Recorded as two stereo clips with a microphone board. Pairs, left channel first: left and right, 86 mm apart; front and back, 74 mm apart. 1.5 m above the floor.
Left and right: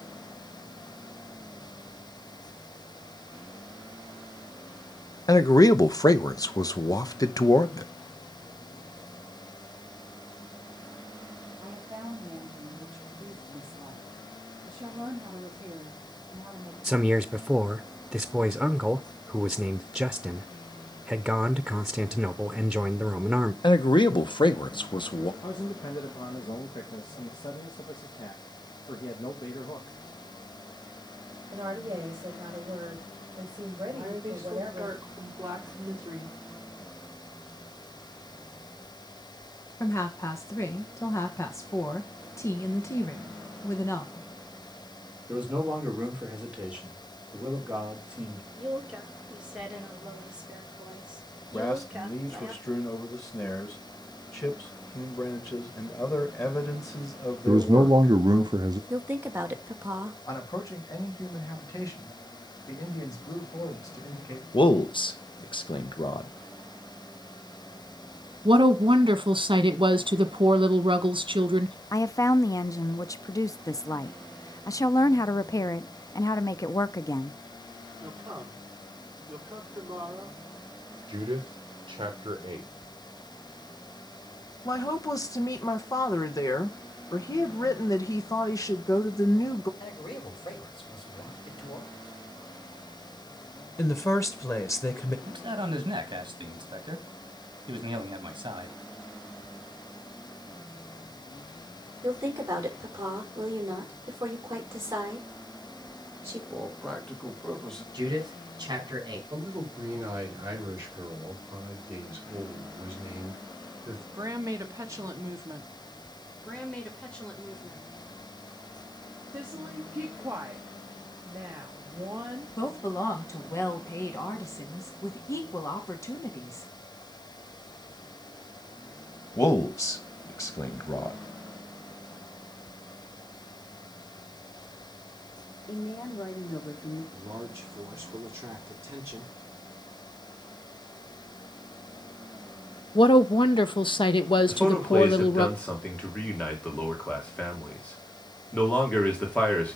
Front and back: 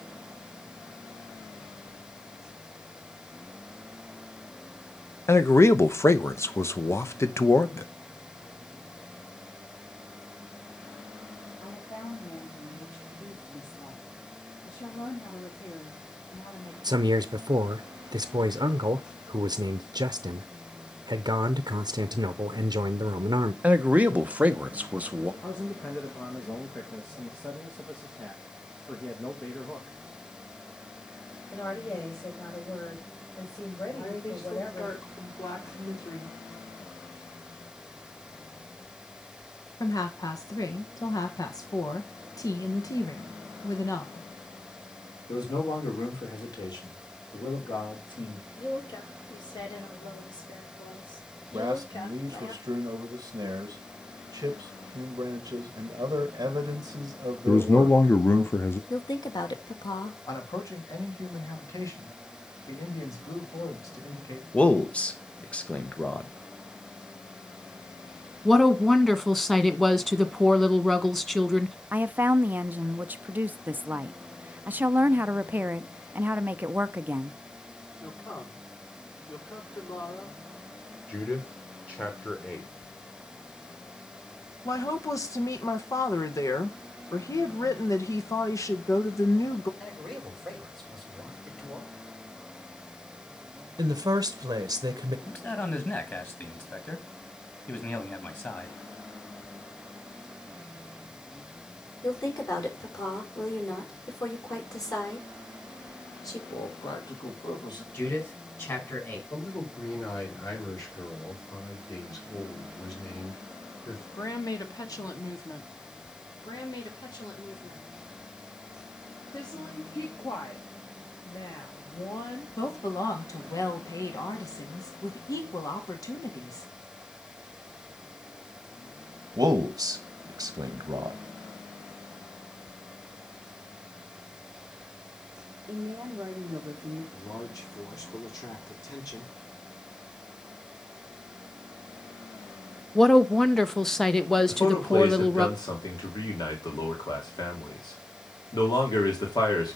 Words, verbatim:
An agreeable fragrance was wafted toward them. Some years before, this boy's uncle, who was named Justin, had gone to Constantinople and joined the Roman army. An agreeable fragrance was wa- I was independent upon his own quickness and the suddenness of his attack, for he had no bait or hook. Thénardier said not a word, and seemed ready for whatever. Dark, black misery. From half past three till half past four, tea in the tea room, with an apple. There was no longer room for hesitation. The will of God seemed... Yulka, he said in a low, hysteric voice. Brass leaves were strewn over the snares, chips, hewn branches, and other evidences of... There was no longer room for hesitation. You'll think about it, Papa. On approaching any human habitation, the Indians blew horns to indicate... Wolves! Exclaimed Rod. What a wonderful sight it was to the poor little Ruggles children. I have found the engine which produced this light. I shall learn how to repair it and how to make it work again. Now come. You'll come tomorrow. Judith, chapter eight. My hope was to meet my father there, for he had written that he thought he should go to the new... An agreeable fragrance was wafted toward. In the first place, they commit... What's that on his neck? Asked the inspector. He was kneeling at my side. You'll think about it, Papa, will you not, before you quite decide? She... For all practical purposes. Judith, chapter eight. A little green-eyed Irish girl, five days old, was named... Graham made a petulant movement. Graham made a petulant movement. Cicely, keep quiet. Now, one... Both belong to well-paid artisans with equal opportunities. Wolves! Exclaimed Rod. A man riding over a large force will attract attention. What a wonderful sight it was to the poor little Rug. Something to reunite the lower class families. No longer is the fires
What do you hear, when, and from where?
5.3 s a man speaking: 50° left, 0.8 m
11.6 s a woman speaking: 20° right, 4 m
16.8 s a man speaking: 175° right, 0.6 m
23.6 s a man speaking: 110° left, 1.0 m
25.4 s a man speaking: 70° left, 1.9 m
31.5 s a woman speaking: 45° right, 6 m
33.9 s a woman speaking: 30° right, 6 m
39.8 s a woman speaking: 35° left, 1.3 m
45.3 s a man speaking: 15° right, 3.5 m
48.5 s a woman speaking: 10° right, 4 m
51.5 s a man speaking: 140° left, 1.4 m
57.5 s a man speaking: 60° right, 0.6 m
58.9 s a woman speaking: 25° right, 1.5 m
60.3 s a man speaking: 45° left, 3 m
64.5 s a man speaking: 70° left, 1.1 m
68.5 s a woman speaking: 85° right, 1.3 m
71.9 s a woman speaking: 120° left, 0.5 m
78.0 s a man speaking: 30° right, 6 m
81.1 s a man speaking: 65° right, 1.2 m
84.7 s a woman speaking: 40° left, 1.3 m
89.8 s a man speaking: 85° left, 4.5 m
93.8 s a woman speaking: 145° left, 1.2 m
95.3 s a man speaking: 65° right, 2.5 m
102.0 s a woman speaking: 35° right, 5.5 m
106.5 s a man speaking: 5° left, 3 m
107.9 s a man speaking: 50° right, 5.5 m
109.3 s a man speaking: 30° right, 5.5 m
114.1 s a woman speaking: 35° right, 1.7 m
116.4 s a woman speaking: 10° left, 3 m
119.3 s a woman speaking: 30° right, 1.9 m
122.6 s a woman speaking: 35° left, 2.5 m
129.4 s a man speaking: 145° left, 1.6 m
135.7 s a woman speaking: 115° left, 1.9 m
137.1 s a man speaking: 30° right, 3.5 m
142.9 s a woman speaking: 85° left, 0.8 m
144.5 s a man speaking: 15° left, 2.5 m